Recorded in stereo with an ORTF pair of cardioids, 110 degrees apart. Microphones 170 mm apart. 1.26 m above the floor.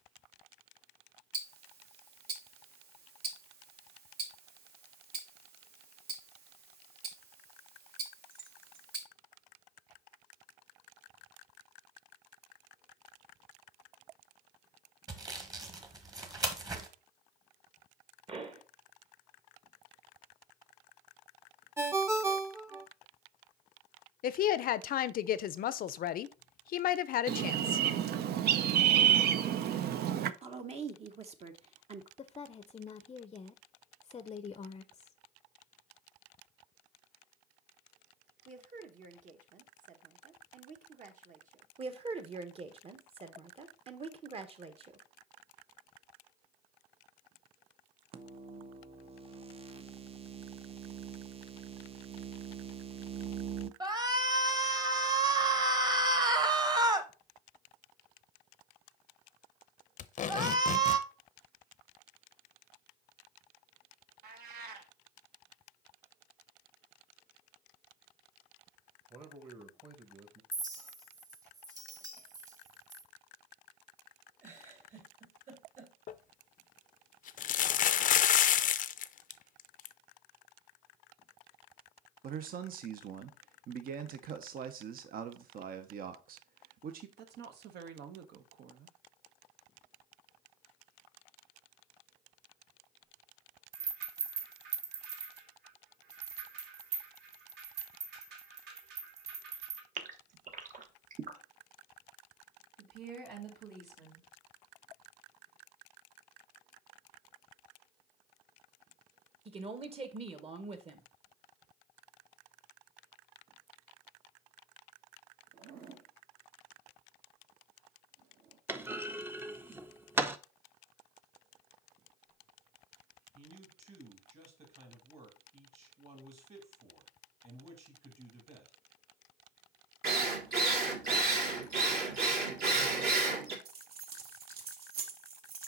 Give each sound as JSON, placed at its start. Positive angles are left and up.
{"t": 1.3, "sound": "ticking", "azimuth_deg": -60, "distance_m": 1.6}
{"t": 8.3, "sound": "keys jangling", "azimuth_deg": -55, "distance_m": 0.9}
{"t": 15.1, "sound": "sawing", "azimuth_deg": -20, "distance_m": 1.4}
{"t": 18.3, "sound": "a pop", "azimuth_deg": -30, "distance_m": 1.3}
{"t": 21.8, "sound": "a ringtone", "azimuth_deg": -15, "distance_m": 0.8}
{"t": 24.2, "sound": "a woman speaking", "azimuth_deg": 55, "distance_m": 0.5}
{"t": 27.3, "sound": "a bird", "azimuth_deg": -60, "distance_m": 0.6}
{"t": 30.4, "sound": "a woman speaking", "azimuth_deg": -35, "distance_m": 0.9}
{"t": 32.2, "sound": "a woman speaking", "azimuth_deg": 25, "distance_m": 0.6}
{"t": 38.5, "sound": "a woman speaking", "azimuth_deg": -45, "distance_m": 1.4}
{"t": 41.8, "sound": "a woman speaking", "azimuth_deg": -35, "distance_m": 1.2}
{"t": 48.1, "sound": "a microwave", "azimuth_deg": -35, "distance_m": 0.5}
{"t": 53.8, "sound": "a shout", "azimuth_deg": -25, "distance_m": 1.3}
{"t": 60.0, "sound": "tape being pulled", "azimuth_deg": 45, "distance_m": 0.6}
{"t": 64.2, "sound": "a cat meowing", "azimuth_deg": -60, "distance_m": 1.3}
{"t": 69.1, "sound": "a man speaking", "azimuth_deg": -35, "distance_m": 1.8}
{"t": 70.5, "sound": "a clink", "azimuth_deg": -20, "distance_m": 1.2}
{"t": 74.4, "sound": "a giggle", "azimuth_deg": -45, "distance_m": 2.5}
{"t": 76.1, "sound": "crumpling", "azimuth_deg": 50, "distance_m": 0.5}
{"t": 82.2, "sound": "a man speaking", "azimuth_deg": -55, "distance_m": 0.9}
{"t": 87.2, "sound": "a woman speaking", "azimuth_deg": -65, "distance_m": 1.1}
{"t": 93.7, "sound": "a rattle", "azimuth_deg": -65, "distance_m": 3.0}
{"t": 100.0, "sound": "a gasp", "azimuth_deg": -45, "distance_m": 1.1}
{"t": 102.8, "sound": "a woman speaking", "azimuth_deg": -70, "distance_m": 3.0}
{"t": 109.5, "sound": "a woman speaking", "azimuth_deg": -35, "distance_m": 1.4}
{"t": 115.5, "sound": "a zipper", "azimuth_deg": -60, "distance_m": 1.9}
{"t": 118.7, "sound": "a clunk", "azimuth_deg": -10, "distance_m": 0.6}
{"t": 123.3, "sound": "a man speaking", "azimuth_deg": -40, "distance_m": 3.0}
{"t": 130.0, "sound": "a drill", "azimuth_deg": -60, "distance_m": 2.0}
{"t": 133.7, "sound": "keys jangling", "azimuth_deg": -60, "distance_m": 1.5}